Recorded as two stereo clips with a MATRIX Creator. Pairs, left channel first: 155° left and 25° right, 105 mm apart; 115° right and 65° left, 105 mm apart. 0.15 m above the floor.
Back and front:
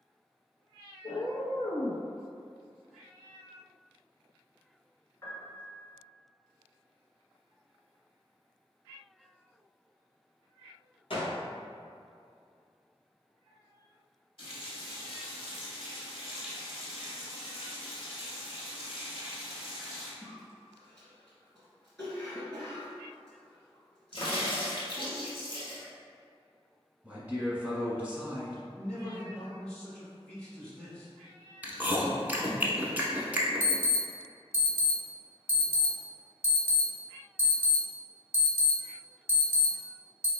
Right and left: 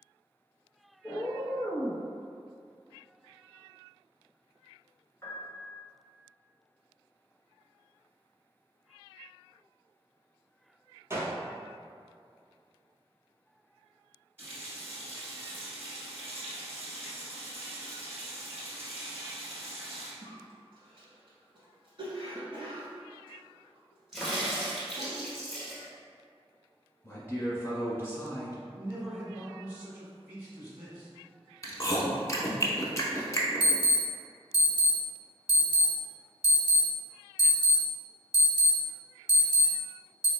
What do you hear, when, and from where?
1.0 s a cat meowing: 160° left, 0.6 m
5.2 s a piano: 160° right, 1.3 m
11.1 s a gunshot: 130° left, 0.8 m
14.4 s a running tap: 135° left, 1.8 m
20.2 s a cough: 95° left, 1.7 m
24.1 s a crack: 155° left, 1.4 m
27.0 s a man speaking: 80° right, 1.3 m
28.8 s a man speaking: 95° left, 1.3 m
31.6 s chewing: 80° right, 0.6 m
33.6 s an alarm: 155° right, 1.3 m